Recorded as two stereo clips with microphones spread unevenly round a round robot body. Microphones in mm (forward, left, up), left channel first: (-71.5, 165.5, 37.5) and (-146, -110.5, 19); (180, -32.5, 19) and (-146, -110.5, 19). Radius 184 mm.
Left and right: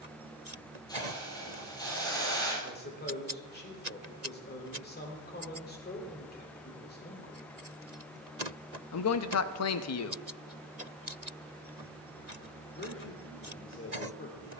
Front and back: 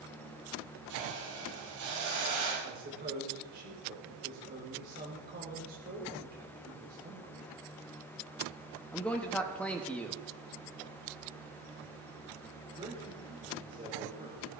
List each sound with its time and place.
0.9 s a hiss: 150° left, 6.5 m
2.6 s a man speaking: 130° left, 3 m
8.9 s a man speaking: 100° left, 0.8 m
12.8 s a man speaking: 120° left, 2 m